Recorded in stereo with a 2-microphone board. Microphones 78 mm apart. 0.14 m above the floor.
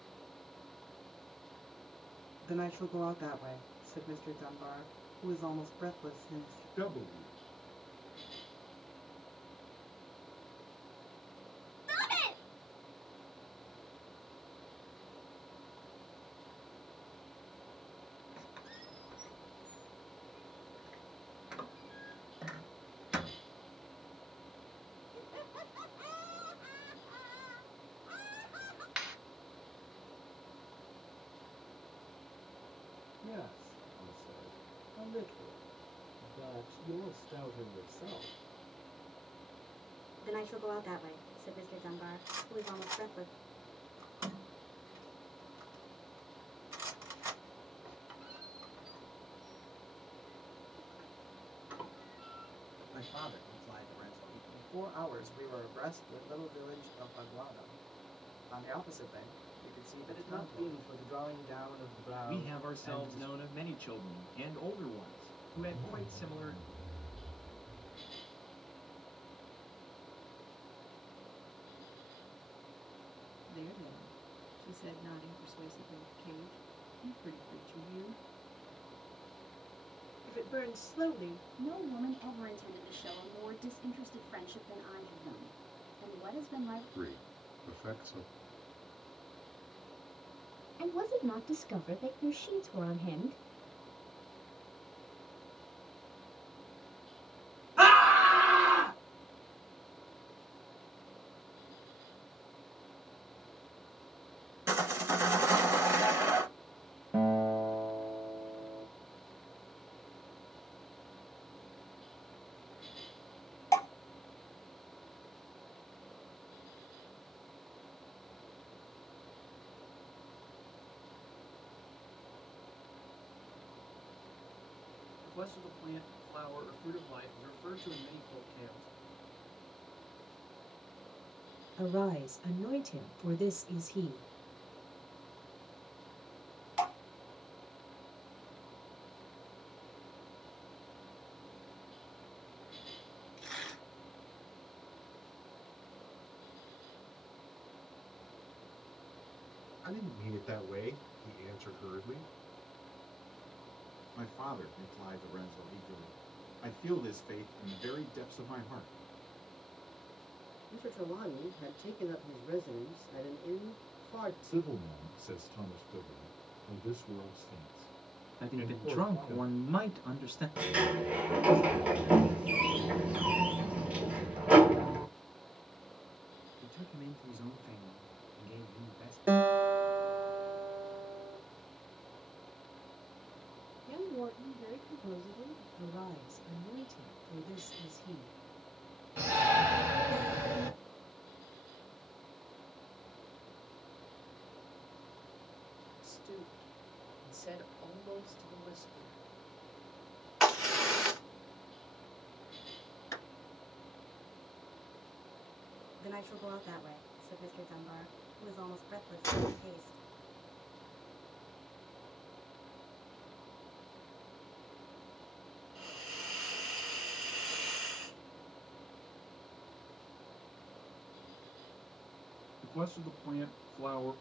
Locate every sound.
2.4 s a woman speaking: 25° right (ahead or behind), 1.8 m
6.8 s a man speaking: 25° left (ahead or behind), 1.2 m
11.9 s a shout: 20° left (ahead or behind), 1.2 m
18.4 s a squeak: 10° right (ahead or behind), 0.6 m
25.1 s laughter: 20° right (ahead or behind), 1.2 m
29.0 s a clap: 10° right (ahead or behind), 1.4 m
33.2 s a man speaking: 15° right (ahead or behind), 1.7 m
40.2 s a woman speaking: 5° right (ahead or behind), 1.3 m
42.2 s a rattle: 35° right (ahead or behind), 1.9 m
47.9 s a squeak: 20° right (ahead or behind), 1.4 m
52.9 s a man speaking: 45° right (ahead or behind), 1.3 m
54.5 s a man speaking: 40° right (ahead or behind), 1.3 m
60.1 s a man speaking: 20° left (ahead or behind), 1.3 m
62.3 s a man speaking: 20° left (ahead or behind), 1.1 m
65.5 s a zipper: centre (ahead or behind), 1.3 m
73.5 s a woman speaking: 10° right (ahead or behind), 1.3 m
80.3 s a woman speaking: 40° left (ahead or behind), 1.6 m
81.6 s a woman speaking: 25° right (ahead or behind), 1.5 m
87.0 s a man speaking: 20° right (ahead or behind), 1.7 m
90.8 s a woman speaking: 5° left (ahead or behind), 1.1 m
97.8 s a scream: 10° right (ahead or behind), 1.8 m
104.7 s sawing: 35° right (ahead or behind), 1.3 m
107.1 s a guitar: 25° right (ahead or behind), 0.7 m
113.7 s dripping: 45° left (ahead or behind), 0.6 m
125.2 s a man speaking: 30° left (ahead or behind), 1.5 m
131.8 s a woman speaking: 5° right (ahead or behind), 1.1 m
136.8 s dripping: 15° right (ahead or behind), 1.9 m
143.4 s tearing paper: 5° left (ahead or behind), 0.7 m
149.8 s a man speaking: 5° right (ahead or behind), 1.3 m
154.2 s a man speaking: 20° left (ahead or behind), 1.3 m
160.7 s a man speaking: 20° left (ahead or behind), 1.7 m
164.4 s a man speaking: 20° right (ahead or behind), 1.4 m
168.4 s a man speaking: 15° right (ahead or behind), 1.1 m
170.6 s a sliding door: 20° right (ahead or behind), 0.6 m
176.6 s a man speaking: 15° right (ahead or behind), 1.0 m
179.3 s a guitar: 30° right (ahead or behind), 0.5 m
183.9 s a woman speaking: 10° right (ahead or behind), 1.1 m
185.8 s a woman speaking: centre (ahead or behind), 1.3 m
189.2 s a shout: 30° right (ahead or behind), 1.7 m
196.0 s a woman speaking: 10° right (ahead or behind), 1.7 m
200.4 s a crack: centre (ahead or behind), 1.7 m
203.1 s a clap: 45° left (ahead or behind), 1.3 m
206.0 s a woman speaking: 30° right (ahead or behind), 1.9 m
209.2 s a gunshot: 40° left (ahead or behind), 1.2 m
215.8 s a hiss: 5° right (ahead or behind), 1.3 m
222.6 s a man speaking: 20° left (ahead or behind), 1.1 m